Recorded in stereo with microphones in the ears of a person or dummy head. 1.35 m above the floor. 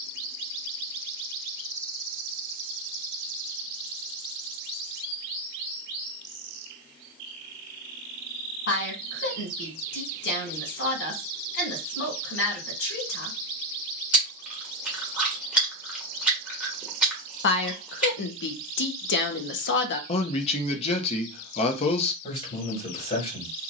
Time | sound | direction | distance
8.7 | a woman speaking | 60° left (ahead or behind) | 1.9 m
14.1 | chewing | 5° right (ahead or behind) | 1.2 m
17.4 | a woman speaking | 55° left (ahead or behind) | 0.7 m
20.1 | a man speaking | 35° left (ahead or behind) | 0.7 m
22.2 | a man speaking | 35° left (ahead or behind) | 1.6 m